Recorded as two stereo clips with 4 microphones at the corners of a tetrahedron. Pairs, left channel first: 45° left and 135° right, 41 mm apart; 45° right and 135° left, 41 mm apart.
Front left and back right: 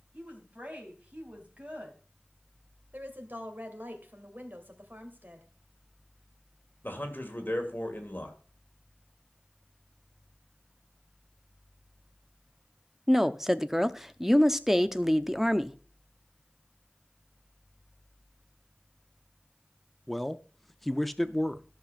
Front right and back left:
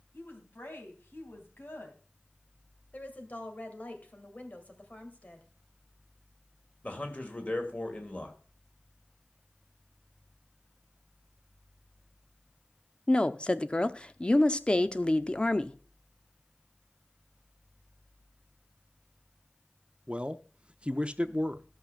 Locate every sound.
0.1 s a woman speaking: 80° right, 3.5 m
2.9 s a woman speaking: 95° right, 2.5 m
6.8 s a man speaking: 5° left, 2.5 m
13.1 s a woman speaking: 65° right, 0.6 m
20.1 s a man speaking: 125° left, 0.6 m